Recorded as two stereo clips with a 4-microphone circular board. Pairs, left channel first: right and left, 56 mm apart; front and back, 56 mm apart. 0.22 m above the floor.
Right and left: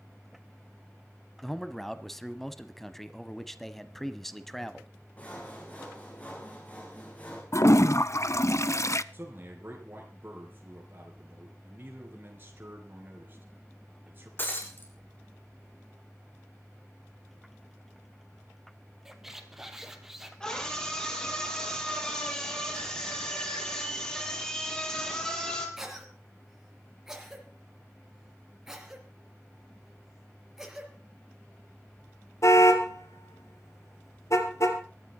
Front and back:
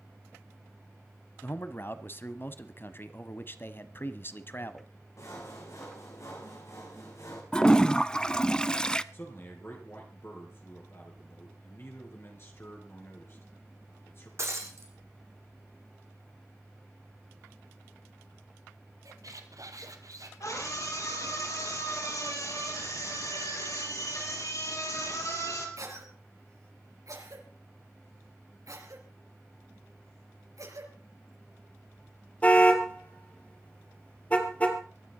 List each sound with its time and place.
1.4 s a man speaking: 10° right, 1.2 m
5.2 s sawing: 25° right, 4.5 m
7.5 s a toilet flushing: 75° right, 0.5 m
9.1 s a man speaking: 40° left, 4.5 m
14.4 s breaking glass: 140° right, 3.5 m
19.1 s a squeak: 175° left, 1.9 m
20.4 s a scream: 15° right, 6.5 m
25.8 s a cough: 170° left, 4 m
32.4 s a car horn: 65° right, 2.5 m